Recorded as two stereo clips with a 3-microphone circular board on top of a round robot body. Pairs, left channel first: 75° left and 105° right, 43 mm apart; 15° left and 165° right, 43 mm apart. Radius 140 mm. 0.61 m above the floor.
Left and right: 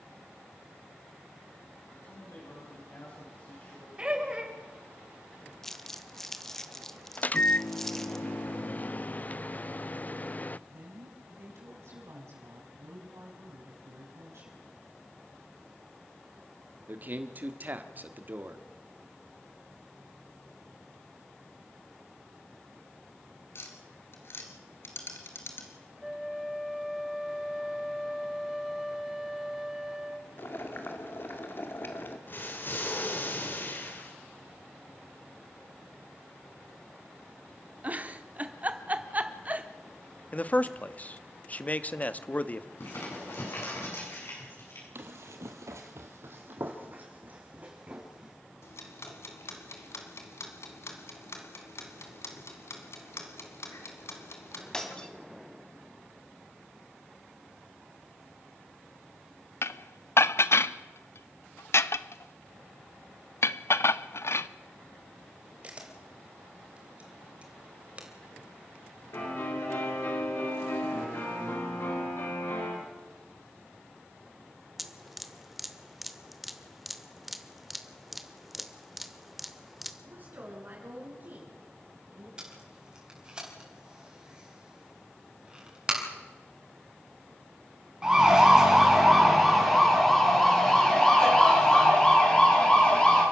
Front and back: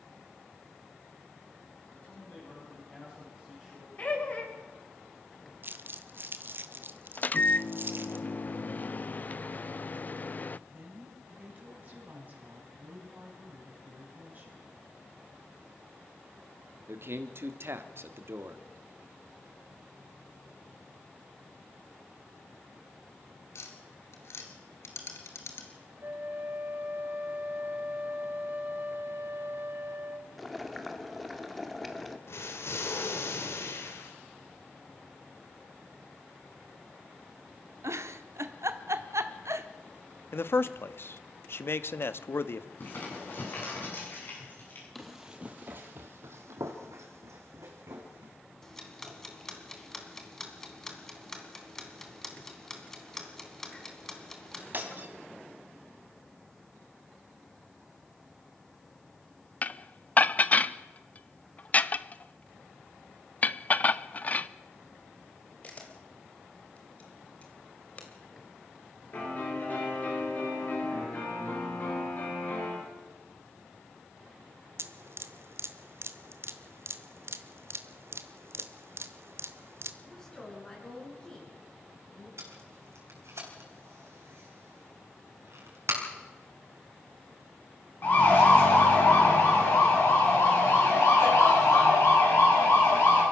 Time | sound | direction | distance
1.9 | a man speaking | 65° left | 6 m
4.0 | laughter | 40° right | 4 m
5.6 | crumpling | 155° left | 1.1 m
7.2 | a microwave | 45° left | 0.6 m
10.7 | a woman speaking | 110° right | 5.5 m
16.9 | a man speaking | 150° right | 1.8 m
23.6 | tapping | 40° left | 2.5 m
26.0 | a flute | 170° left | 1.8 m
30.4 | boiling | 105° left | 2.0 m
32.3 | an explosion | 35° left | 2.5 m
37.8 | a giggle | 160° right | 1.0 m
40.3 | a man speaking | 25° left | 1.0 m
42.8 | crumpling | 55° left | 8.5 m
45.0 | running footsteps | 70° right | 1.6 m
48.6 | ticking | 95° left | 2.5 m
54.7 | breaking glass | 150° left | 2.5 m
59.6 | dishes clattering | 70° left | 0.7 m
65.6 | a camera shutter | 45° right | 3 m
69.1 | a piano | 65° left | 9 m
74.8 | dripping | 165° left | 0.8 m
80.0 | a woman speaking | 60° right | 7.5 m
82.4 | tape being pulled | 175° right | 4.5 m
88.0 | a siren | 30° right | 6 m